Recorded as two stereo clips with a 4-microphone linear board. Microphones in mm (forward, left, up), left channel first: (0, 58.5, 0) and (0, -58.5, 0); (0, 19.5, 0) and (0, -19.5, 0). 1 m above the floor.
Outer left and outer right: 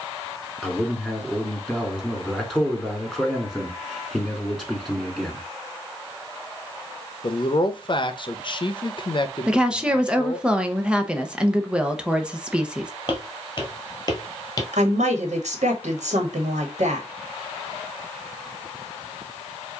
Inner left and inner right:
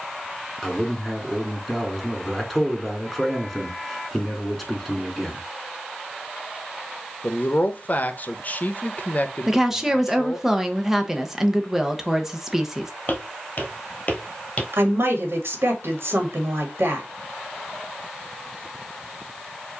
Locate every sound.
0.6 s a man speaking: centre (ahead or behind), 2 m
7.2 s a man speaking: 45° left (ahead or behind), 0.7 m
9.5 s a woman speaking: 10° right (ahead or behind), 0.8 m
13.1 s footsteps: 40° left (ahead or behind), 1.3 m; by 14.6 s 30° left (ahead or behind), 1.1 m
14.7 s a woman speaking: 70° right (ahead or behind), 1.5 m